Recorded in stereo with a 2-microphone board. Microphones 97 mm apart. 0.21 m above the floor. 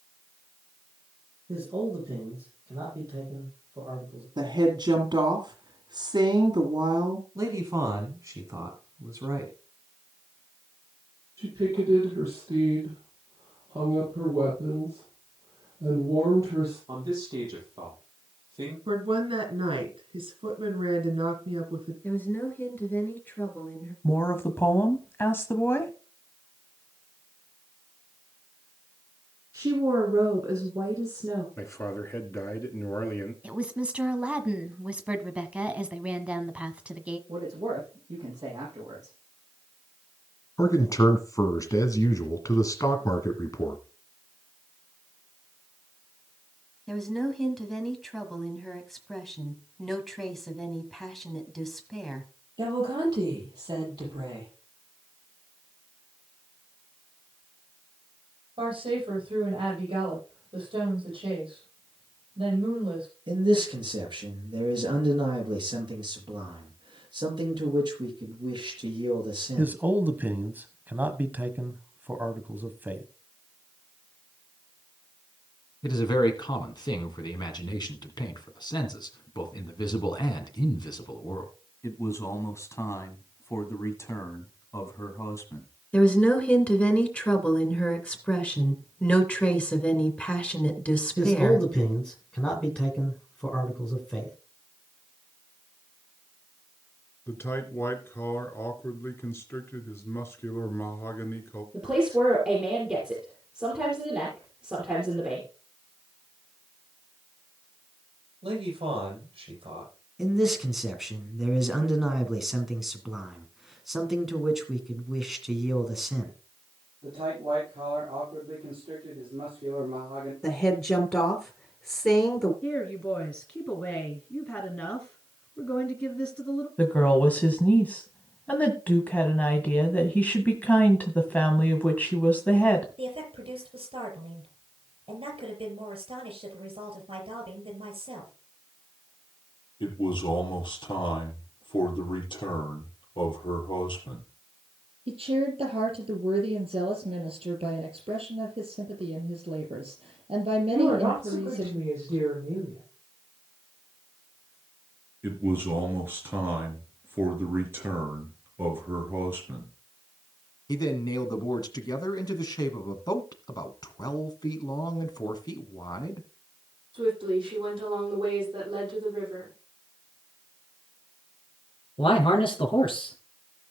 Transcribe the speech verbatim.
His old opinions cannot be taken for articles. The head jumped off, saying the while Lady Fawn, she thought, was right. She picketed her steed, hung up her weapons, and warmed her... On this stage of thought, think... For when that night his footman ran to knock me up with a... There was no hint of any trouble in her... More of the poem? Asked the boy. She wore a robe as white as snow. My father had died at New Orleans. It was Mister Aladdin, whispered Rebecca as they ran down the path to the gate. What it's worth, you can say afterwards. Morgan turned first, as usual, to the stock market report. There was no hint of any trouble in her expression, no trace of any passionate despair. Cavalcanti, said Debray. Far safer through an abbey gallop, the stones the chase. Then moonless. In this conception there is undeniably something sublime, something to which we could wish to yield assent. His old opinions cannot be taken for articles of faith. It is a very common thing for the imagination to paint for the senses, both in the visible and invisible world. It was almost time for the return of her husband. There was no hint of any trouble in her expression, no trace of any passionate despair. His old opinions cannot be taken for articles of faith. The tight white collar awkwardly constricted his muscular mahogany coat. The place where a man gets it, sometimes in the neck, sometimes in the vein. Lady Fawn, she thought. In this conception there is undeniably something sublime, something to which we could wish to yield assent. The tight white collar awkwardly constricted his muscular mahogany. The head jumped off, saying the... Here, you boys, keep away. You've had enough. We're going to give this to the little... The girl was his niece, and the Duke had an idea that he should be kind to the family of which he was the head. The effect produced was startling, and none could have been more astonished at the result of my daubing than myself. It was almost time for the return of her husband. He cheered the heart of the worthy and zealous minister by an expression of his sympathy in his labors, and by many inquiries... You are not so good to me as dear Amelia. It was almost time for the return of her husband. He then nailed the boards together into the shape of a boat about twelve feet long and four feet wide. Swiftly she went along the ways that led to the river. Why harness the horse?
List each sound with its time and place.
1.5 s a man speaking: 35° right (ahead or behind), 7 m
4.4 s a woman speaking: 50° right (ahead or behind), 2.0 m
7.3 s a man speaking: 30° right (ahead or behind), 1.9 m
11.4 s a woman speaking: 35° right (ahead or behind), 7 m
16.9 s a man speaking: 40° right (ahead or behind), 7 m
18.9 s a woman speaking: 65° right (ahead or behind), 3.5 m
22.0 s a woman speaking: 20° left (ahead or behind), 2.5 m
24.0 s a woman speaking: 20° left (ahead or behind), 1.1 m
29.5 s a woman speaking: 30° right (ahead or behind), 2.5 m
31.6 s a man speaking: 30° left (ahead or behind), 2.5 m
33.4 s a woman speaking: 15° right (ahead or behind), 1.2 m
37.3 s a man speaking: 40° right (ahead or behind), 8.5 m
40.6 s a man speaking: 35° left (ahead or behind), 1.6 m
46.9 s a woman speaking: 5° left (ahead or behind), 1.6 m
52.6 s a woman speaking: 40° right (ahead or behind), 7.5 m
58.6 s a woman speaking: 60° right (ahead or behind), 10 m
63.3 s a man speaking: 50° right (ahead or behind), 4.5 m
69.6 s a man speaking: 20° right (ahead or behind), 1.1 m
75.8 s a man speaking: 45° left (ahead or behind), 2 m
81.8 s a man speaking: 30° left (ahead or behind), 1.9 m
85.9 s a woman speaking: 15° left (ahead or behind), 2.5 m
91.2 s a man speaking: 10° left (ahead or behind), 2.5 m
97.3 s a man speaking: 25° left (ahead or behind), 2.5 m
101.7 s a woman speaking: 10° right (ahead or behind), 5 m
108.4 s a man speaking: 65° right (ahead or behind), 6.5 m
110.2 s a man speaking: 5° right (ahead or behind), 2 m
117.0 s a man speaking: 50° right (ahead or behind), 9 m
120.4 s a woman speaking: 20° left (ahead or behind), 2 m
122.6 s a woman speaking: 15° left (ahead or behind), 2.5 m
126.8 s a woman speaking: 15° left (ahead or behind), 1.7 m
133.0 s a woman speaking: 65° right (ahead or behind), 4.5 m
139.8 s a man speaking: 55° left (ahead or behind), 4 m
145.1 s a woman speaking: 70° right (ahead or behind), 6 m
150.7 s a woman speaking: 30° right (ahead or behind), 8 m
155.2 s a man speaking: 20° right (ahead or behind), 4 m
160.7 s a man speaking: 45° left (ahead or behind), 1.4 m
166.9 s a woman speaking: 55° right (ahead or behind), 9 m
172.0 s a man speaking: 60° left (ahead or behind), 2.5 m